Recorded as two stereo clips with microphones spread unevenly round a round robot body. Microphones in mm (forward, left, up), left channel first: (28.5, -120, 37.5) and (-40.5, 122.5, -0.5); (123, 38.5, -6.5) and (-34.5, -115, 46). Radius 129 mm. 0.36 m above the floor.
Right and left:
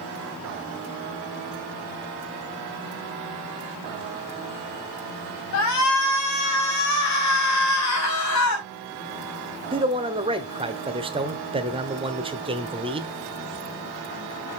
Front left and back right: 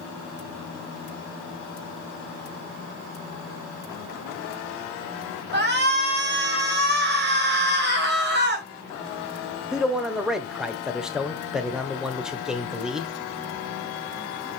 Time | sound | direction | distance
5.5 | a shout | 90° right | 3 m
9.7 | a man speaking | 115° left | 1.0 m